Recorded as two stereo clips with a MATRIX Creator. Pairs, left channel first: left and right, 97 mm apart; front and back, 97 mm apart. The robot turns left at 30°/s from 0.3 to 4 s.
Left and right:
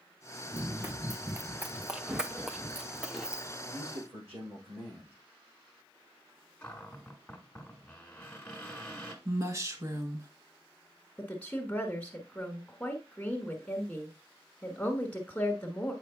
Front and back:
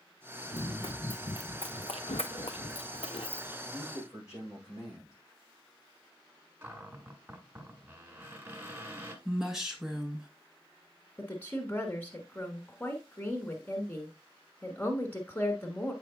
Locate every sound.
0.5 s running footsteps: 10° right, 1.1 m; by 3.5 s 5° right, 1.1 m
3.6 s a man speaking: 50° right, 6.5 m; by 5.1 s 60° right, 6.5 m
6.6 s a cupboard door: 145° left, 1.5 m
9.2 s a woman speaking: 100° right, 1.4 m
11.2 s a woman speaking: 40° left, 1.2 m